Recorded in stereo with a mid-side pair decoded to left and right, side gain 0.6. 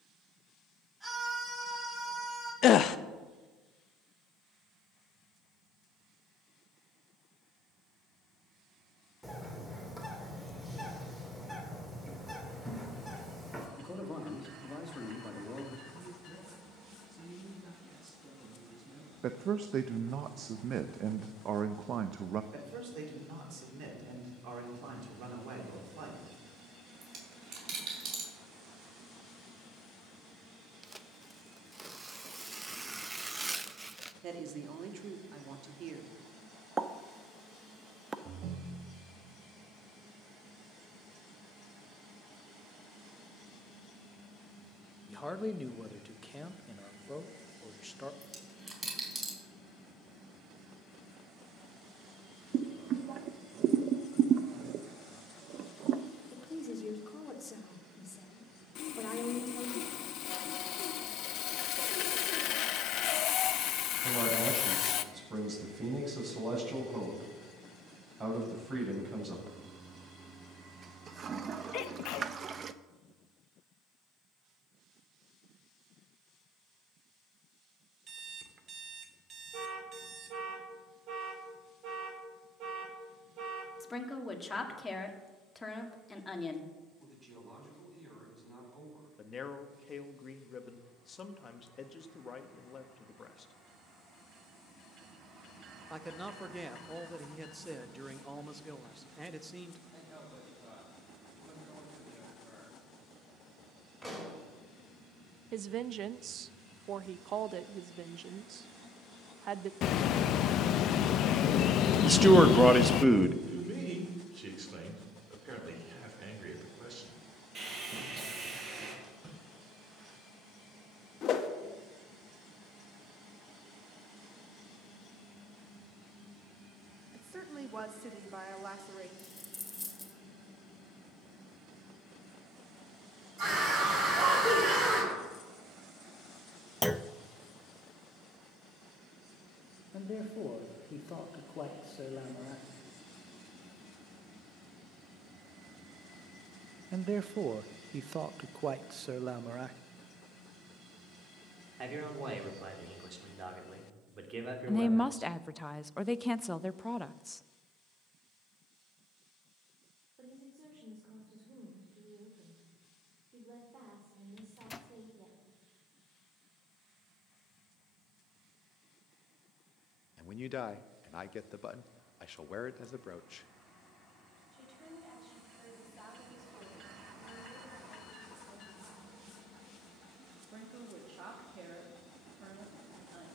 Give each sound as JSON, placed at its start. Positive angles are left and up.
{"t": 1.0, "sound": "a scream", "azimuth_deg": -15, "distance_m": 7.0}
{"t": 2.6, "sound": "a gasp", "azimuth_deg": 50, "distance_m": 0.6}
{"t": 9.2, "sound": "a bird", "azimuth_deg": -10, "distance_m": 3.5}
{"t": 13.8, "sound": "a man speaking", "azimuth_deg": 20, "distance_m": 3.0}
{"t": 15.9, "sound": "a man speaking", "azimuth_deg": -30, "distance_m": 7.5}
{"t": 19.2, "sound": "a man speaking", "azimuth_deg": -50, "distance_m": 0.7}
{"t": 22.5, "sound": "a man speaking", "azimuth_deg": -70, "distance_m": 4.0}
{"t": 27.0, "sound": "a dropped coin", "azimuth_deg": -60, "distance_m": 5.0}
{"t": 30.8, "sound": "tearing paper", "azimuth_deg": -15, "distance_m": 0.7}
{"t": 34.2, "sound": "a woman speaking", "azimuth_deg": -55, "distance_m": 2.0}
{"t": 36.8, "sound": "a pop", "azimuth_deg": -25, "distance_m": 0.9}
{"t": 38.2, "sound": "a ringtone", "azimuth_deg": -55, "distance_m": 1.2}
{"t": 45.1, "sound": "a man speaking", "azimuth_deg": 10, "distance_m": 1.0}
{"t": 48.2, "sound": "a dropped coin", "azimuth_deg": -15, "distance_m": 4.0}
{"t": 52.5, "sound": "boiling", "azimuth_deg": -55, "distance_m": 0.7}
{"t": 56.3, "sound": "a woman speaking", "azimuth_deg": 25, "distance_m": 2.5}
{"t": 58.8, "sound": "sawing", "azimuth_deg": 60, "distance_m": 0.7}
{"t": 64.0, "sound": "a man speaking", "azimuth_deg": -30, "distance_m": 7.5}
{"t": 69.5, "sound": "a toilet flushing", "azimuth_deg": -40, "distance_m": 0.8}
{"t": 71.7, "sound": "a sneeze", "azimuth_deg": 65, "distance_m": 0.8}
{"t": 78.1, "sound": "an alarm clock", "azimuth_deg": -40, "distance_m": 1.9}
{"t": 79.5, "sound": "an alarm", "azimuth_deg": -60, "distance_m": 4.5}
{"t": 83.8, "sound": "a woman speaking", "azimuth_deg": 15, "distance_m": 2.0}
{"t": 87.0, "sound": "a man speaking", "azimuth_deg": -10, "distance_m": 7.5}
{"t": 89.2, "sound": "a man speaking", "azimuth_deg": 35, "distance_m": 1.5}
{"t": 95.9, "sound": "a man speaking", "azimuth_deg": -10, "distance_m": 1.1}
{"t": 99.9, "sound": "a man speaking", "azimuth_deg": -15, "distance_m": 7.5}
{"t": 104.0, "sound": "a pop", "azimuth_deg": 0, "distance_m": 5.5}
{"t": 105.5, "sound": "a woman speaking", "azimuth_deg": -55, "distance_m": 0.5}
{"t": 109.8, "sound": "a bird", "azimuth_deg": 55, "distance_m": 0.7}
{"t": 112.0, "sound": "a man speaking", "azimuth_deg": -5, "distance_m": 1.2}
{"t": 113.5, "sound": "a man speaking", "azimuth_deg": -35, "distance_m": 4.0}
{"t": 117.5, "sound": "sawing", "azimuth_deg": -35, "distance_m": 6.0}
{"t": 119.0, "sound": "a splash", "azimuth_deg": -20, "distance_m": 4.0}
{"t": 121.2, "sound": "a whoosh", "azimuth_deg": 50, "distance_m": 1.4}
{"t": 127.1, "sound": "a woman speaking", "azimuth_deg": -25, "distance_m": 1.7}
{"t": 129.2, "sound": "a dropped coin", "azimuth_deg": 10, "distance_m": 2.0}
{"t": 133.4, "sound": "a scream", "azimuth_deg": -50, "distance_m": 7.5}
{"t": 136.8, "sound": "a clunk", "azimuth_deg": 5, "distance_m": 0.5}
{"t": 139.9, "sound": "a man speaking", "azimuth_deg": 40, "distance_m": 2.0}
{"t": 146.9, "sound": "a man speaking", "azimuth_deg": -45, "distance_m": 0.5}
{"t": 151.8, "sound": "a man speaking", "azimuth_deg": -40, "distance_m": 3.5}
{"t": 154.7, "sound": "a woman speaking", "azimuth_deg": 5, "distance_m": 0.6}
{"t": 160.2, "sound": "a woman speaking", "azimuth_deg": -50, "distance_m": 3.0}
{"t": 164.4, "sound": "a microwave", "azimuth_deg": 20, "distance_m": 0.7}
{"t": 170.2, "sound": "a man speaking", "azimuth_deg": 45, "distance_m": 0.6}
{"t": 174.5, "sound": "a woman speaking", "azimuth_deg": -25, "distance_m": 7.5}
{"t": 180.4, "sound": "a woman speaking", "azimuth_deg": -50, "distance_m": 2.0}